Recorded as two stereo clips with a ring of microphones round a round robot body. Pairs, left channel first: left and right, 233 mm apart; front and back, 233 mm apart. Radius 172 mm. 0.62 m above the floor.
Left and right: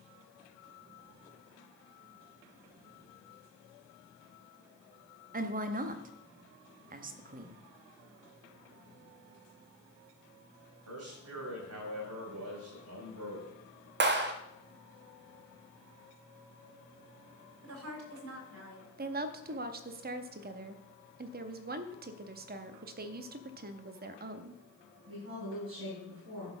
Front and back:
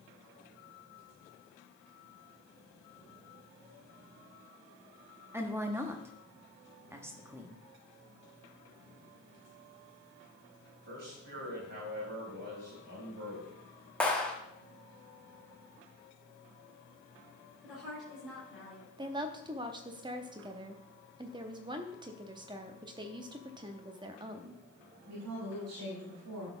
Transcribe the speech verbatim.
And why not? Asked the queen. Her spirit, however, was unbroken. The heart is not valuable. They loved to watch the stars together, and there was one particular star which they used to pretend was their own. We call the little shade of the forum.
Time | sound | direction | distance
5.3 | a woman speaking | 105° right | 0.7 m
10.9 | a man speaking | 120° right | 3 m
14.0 | a clap | 85° right | 0.9 m
17.6 | a woman speaking | 90° right | 2.5 m
19.0 | a woman speaking | 115° right | 0.7 m
25.1 | a woman speaking | 145° right | 4 m